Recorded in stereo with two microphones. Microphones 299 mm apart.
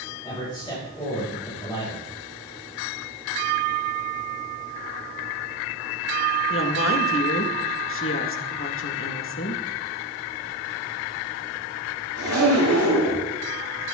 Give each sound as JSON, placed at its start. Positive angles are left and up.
{"t": 0.2, "sound": "a man speaking", "side_deg": 15, "distance_m": 6.0}
{"t": 6.5, "sound": "a woman speaking", "side_deg": 45, "distance_m": 1.8}
{"t": 12.2, "sound": "a zipper", "side_deg": -85, "distance_m": 7.5}